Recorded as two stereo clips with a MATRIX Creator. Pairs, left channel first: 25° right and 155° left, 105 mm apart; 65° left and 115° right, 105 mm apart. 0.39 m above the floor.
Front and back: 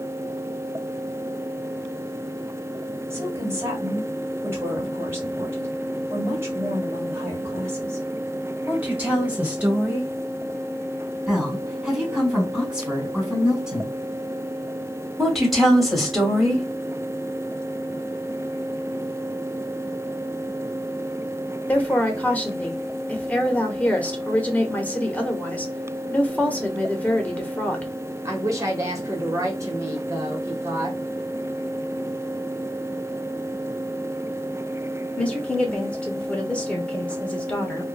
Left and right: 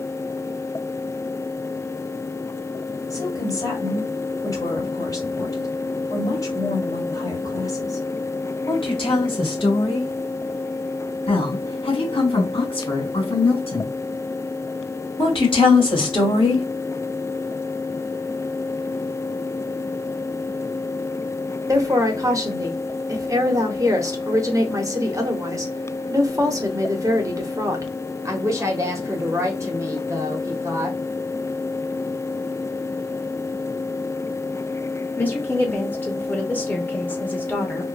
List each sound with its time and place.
3.1 s a woman speaking: 100° left, 1.7 m
8.7 s a woman speaking: 85° left, 1.8 m
11.3 s a woman speaking: 70° left, 2.5 m
15.2 s a woman speaking: 65° left, 2 m
21.7 s a woman speaking: 90° right, 1.0 m
28.2 s a woman speaking: 160° right, 1.1 m
35.2 s a woman speaking: 30° left, 0.8 m